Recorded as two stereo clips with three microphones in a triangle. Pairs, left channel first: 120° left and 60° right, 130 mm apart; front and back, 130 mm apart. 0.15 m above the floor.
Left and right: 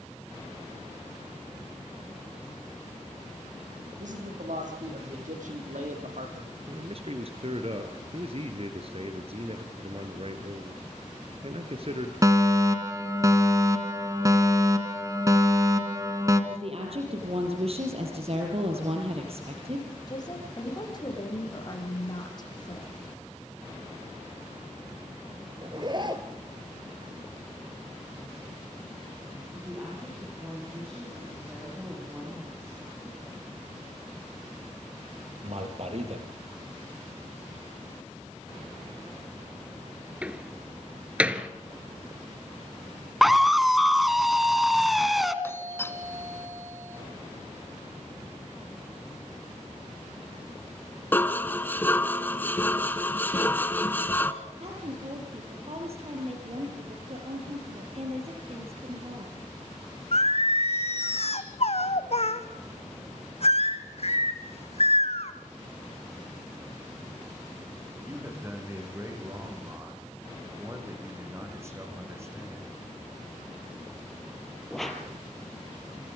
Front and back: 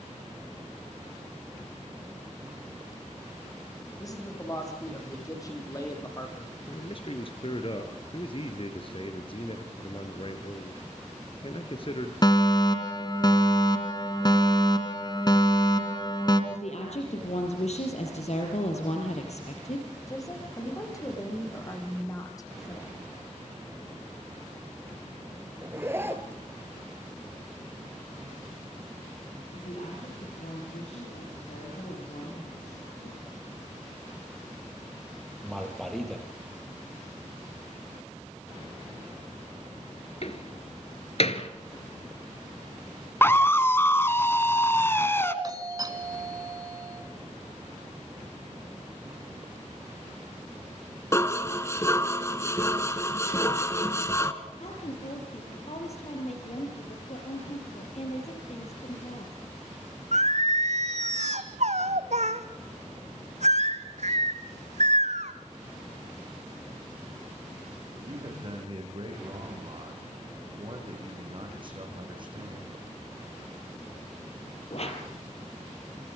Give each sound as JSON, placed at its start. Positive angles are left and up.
{"t": 4.0, "sound": "a man speaking", "azimuth_deg": -60, "distance_m": 7.5}
{"t": 6.7, "sound": "a man speaking", "azimuth_deg": -35, "distance_m": 2.0}
{"t": 12.2, "sound": "a fire alarm", "azimuth_deg": -20, "distance_m": 2.5}
{"t": 16.5, "sound": "a woman speaking", "azimuth_deg": -25, "distance_m": 4.0}
{"t": 20.1, "sound": "a woman speaking", "azimuth_deg": 65, "distance_m": 7.0}
{"t": 25.6, "sound": "a zipper", "azimuth_deg": -110, "distance_m": 1.9}
{"t": 29.5, "sound": "a woman speaking", "azimuth_deg": 10, "distance_m": 8.0}
{"t": 35.4, "sound": "a man speaking", "azimuth_deg": -90, "distance_m": 4.5}
{"t": 40.2, "sound": "a door slam", "azimuth_deg": 20, "distance_m": 1.5}
{"t": 43.2, "sound": "a scream", "azimuth_deg": 25, "distance_m": 1.5}
{"t": 45.4, "sound": "a doorbell", "azimuth_deg": 170, "distance_m": 1.9}
{"t": 51.1, "sound": "dishes clattering", "azimuth_deg": 55, "distance_m": 1.2}
{"t": 54.6, "sound": "a woman speaking", "azimuth_deg": -25, "distance_m": 4.5}
{"t": 60.1, "sound": "singing", "azimuth_deg": 155, "distance_m": 1.4}
{"t": 67.9, "sound": "a man speaking", "azimuth_deg": -130, "distance_m": 7.0}
{"t": 74.7, "sound": "a whoosh", "azimuth_deg": 30, "distance_m": 3.5}